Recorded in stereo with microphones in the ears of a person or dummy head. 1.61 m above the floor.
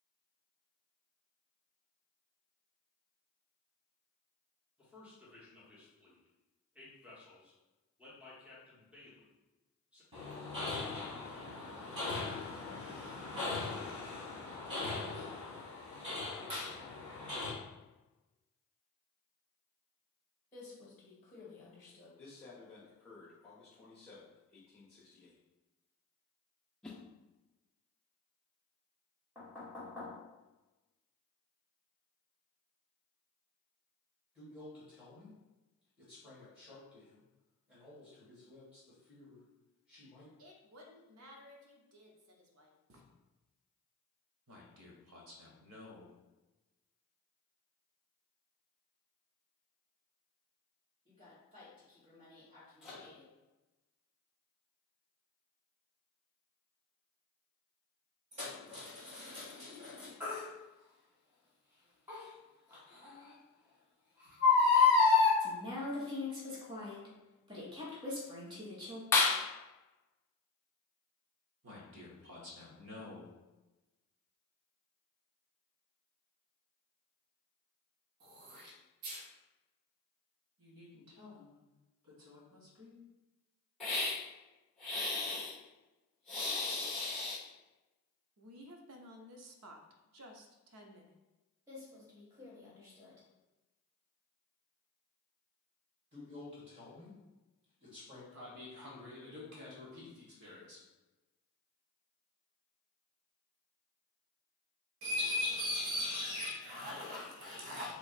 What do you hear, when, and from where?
4.8 s a man speaking: 10° right (ahead or behind), 1.3 m
10.1 s hammering: 25° right (ahead or behind), 0.9 m
16.5 s a clap: 30° right (ahead or behind), 0.8 m
20.5 s a woman speaking: 15° left (ahead or behind), 1.5 m
22.2 s a man speaking: 10° left (ahead or behind), 1.1 m
26.8 s a whoosh: centre (ahead or behind), 0.6 m
29.4 s knocking: 15° right (ahead or behind), 1.7 m
34.4 s a man speaking: 10° right (ahead or behind), 1.5 m
40.4 s a woman speaking: 80° right, 0.8 m
42.9 s writing: 65° right (ahead or behind), 0.6 m
44.5 s a man speaking: 70° right (ahead or behind), 0.9 m
51.0 s a woman speaking: 45° right (ahead or behind), 1.9 m
52.8 s a microwave: centre (ahead or behind), 1.1 m
58.3 s keys jangling: 30° right (ahead or behind), 0.9 m
60.2 s a baby crying: 15° right (ahead or behind), 1.1 m
65.4 s a woman speaking: 30° right (ahead or behind), 1.0 m
69.1 s a clap: 15° left (ahead or behind), 0.6 m
71.6 s a man speaking: 60° right (ahead or behind), 0.9 m
78.2 s throat clearing: 55° right (ahead or behind), 0.8 m
80.6 s a woman speaking: 75° right (ahead or behind), 1.7 m
83.8 s a hiss: centre (ahead or behind), 1.2 m
88.4 s a woman speaking: 75° right (ahead or behind), 0.6 m
91.7 s a woman speaking: 20° right (ahead or behind), 1.6 m
96.1 s a man speaking: 40° right (ahead or behind), 1.9 m
98.3 s a man speaking: 70° right (ahead or behind), 1.2 m
105.0 s a bird: 55° right (ahead or behind), 0.9 m
106.6 s a zipper: 40° right (ahead or behind), 0.9 m